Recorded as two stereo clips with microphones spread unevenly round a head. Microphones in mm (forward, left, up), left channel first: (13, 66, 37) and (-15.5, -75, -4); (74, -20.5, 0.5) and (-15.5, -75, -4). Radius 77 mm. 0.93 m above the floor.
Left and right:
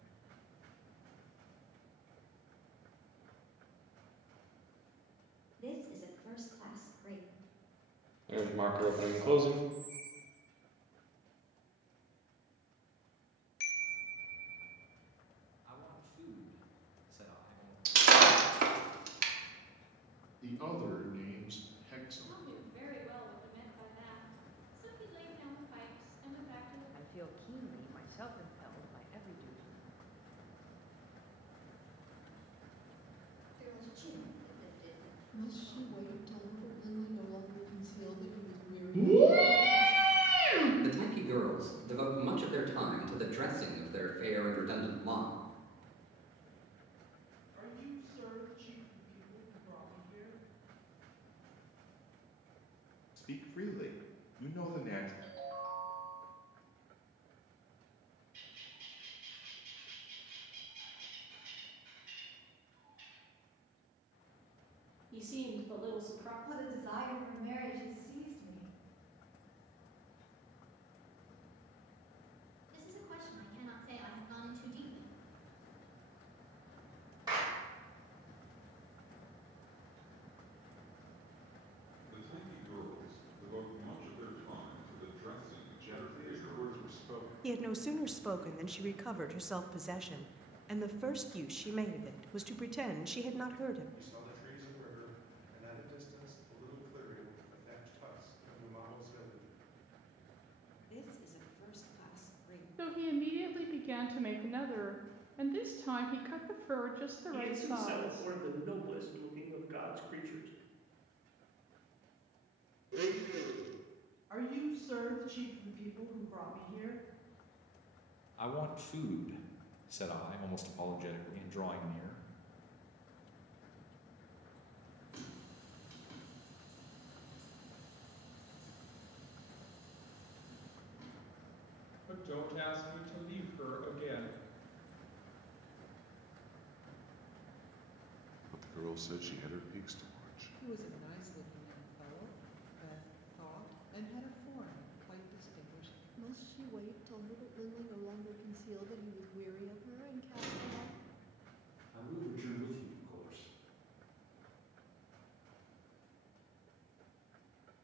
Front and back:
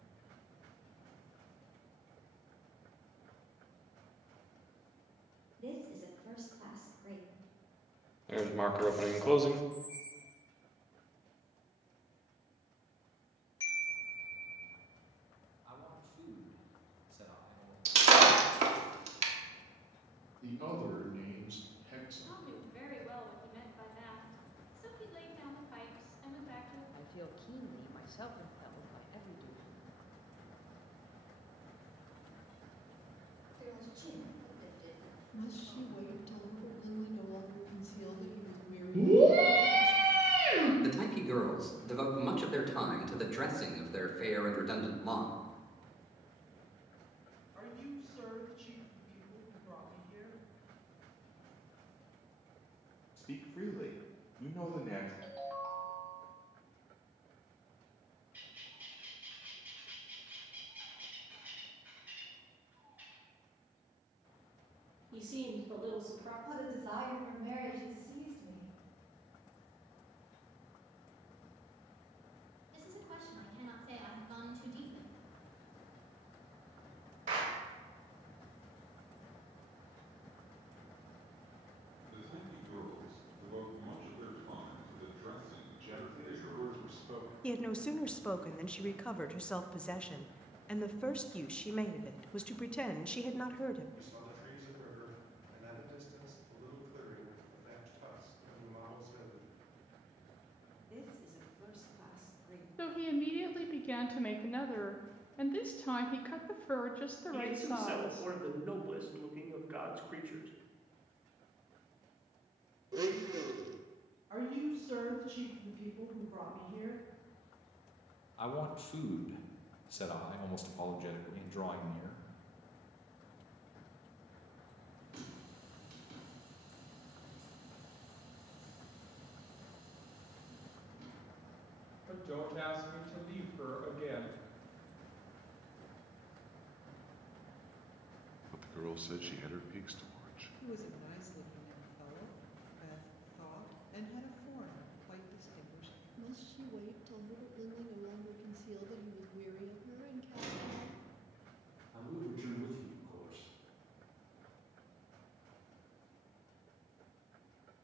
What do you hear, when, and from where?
5.6 s a woman speaking: 170° right, 3.5 m
8.3 s writing: 60° right, 0.9 m
9.7 s a squeak: 65° right, 2.5 m
13.6 s a chime: 105° left, 1.1 m
15.7 s a man speaking: 125° right, 1.6 m
17.9 s breaking glass: 135° right, 1.2 m
20.4 s a man speaking: 175° left, 2 m
22.2 s a woman speaking: 50° right, 3.5 m
26.9 s a man speaking: 10° right, 0.8 m
33.6 s a woman speaking: 105° right, 4 m
35.3 s a woman speaking: 15° left, 1.3 m
38.9 s a scream: straight behind, 1.7 m
40.8 s a man speaking: 55° right, 2.5 m
47.5 s a woman speaking: 65° right, 3.5 m
53.2 s a man speaking: 105° left, 0.7 m
55.2 s a ringtone: 70° right, 3 m
58.3 s a bird: 75° right, 4 m
65.1 s a woman speaking: 170° right, 2.5 m
66.4 s a woman speaking: 115° right, 2.5 m
72.7 s a woman speaking: 135° right, 2.5 m
77.3 s a clap: 165° right, 3.5 m
82.1 s a man speaking: 155° right, 4 m
85.8 s a man speaking: 165° right, 3 m
87.4 s a woman speaking: 45° right, 0.5 m
94.0 s a man speaking: 155° right, 3.5 m
100.9 s a woman speaking: 130° left, 1.2 m
102.8 s a woman speaking: 45° right, 0.5 m
107.3 s a man speaking: 75° right, 2.0 m
112.9 s a blender: 95° right, 0.7 m
114.3 s a woman speaking: 160° right, 1.6 m
118.4 s a man speaking: 35° left, 0.8 m
125.1 s a running tap: straight behind, 2.5 m
132.1 s a woman speaking: 125° left, 1.5 m
138.5 s a man speaking: 80° right, 0.6 m
140.6 s a woman speaking: 20° left, 0.9 m
146.2 s a woman speaking: 170° right, 0.6 m
150.3 s keys jangling: 155° right, 2.5 m
151.9 s a man speaking: 135° right, 3 m